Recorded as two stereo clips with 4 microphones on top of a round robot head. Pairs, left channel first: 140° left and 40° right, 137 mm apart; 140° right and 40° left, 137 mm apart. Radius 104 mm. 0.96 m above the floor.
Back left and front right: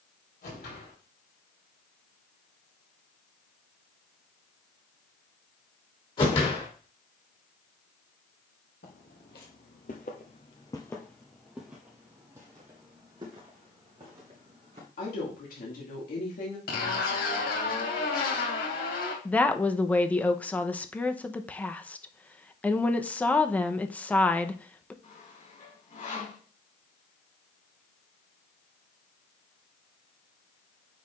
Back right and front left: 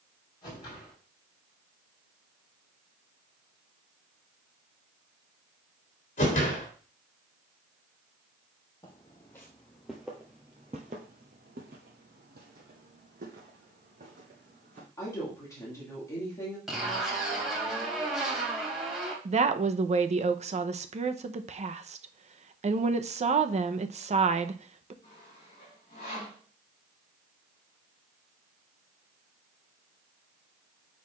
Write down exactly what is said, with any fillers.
I don't pretend to know anything. That was the way the oak saw the spirits of the past, and when it saw them, it sighed.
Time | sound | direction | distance
0.4 | a whoosh | 160° left | 5 m
6.2 | a whoosh | 170° right | 3 m
8.8 | footsteps | 155° left | 1.7 m
15.0 | a woman speaking | 155° left | 2.5 m
16.7 | a zipper | 130° left | 2.5 m
19.2 | a woman speaking | 60° left | 0.8 m
25.0 | sawing | 175° left | 4.5 m